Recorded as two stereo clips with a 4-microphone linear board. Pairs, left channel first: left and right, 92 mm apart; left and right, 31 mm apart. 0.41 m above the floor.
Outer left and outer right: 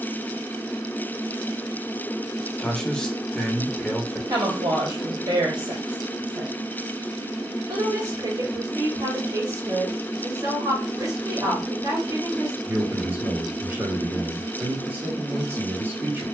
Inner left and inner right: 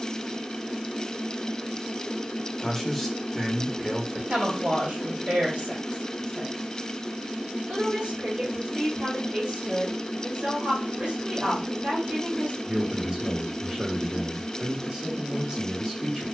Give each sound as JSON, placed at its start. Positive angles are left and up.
{"t": 2.6, "sound": "a man speaking", "side_deg": 10, "distance_m": 0.9}
{"t": 4.3, "sound": "a woman speaking", "side_deg": -55, "distance_m": 2.0}
{"t": 7.7, "sound": "a woman speaking", "side_deg": -50, "distance_m": 2.0}
{"t": 12.7, "sound": "a man speaking", "side_deg": -25, "distance_m": 1.3}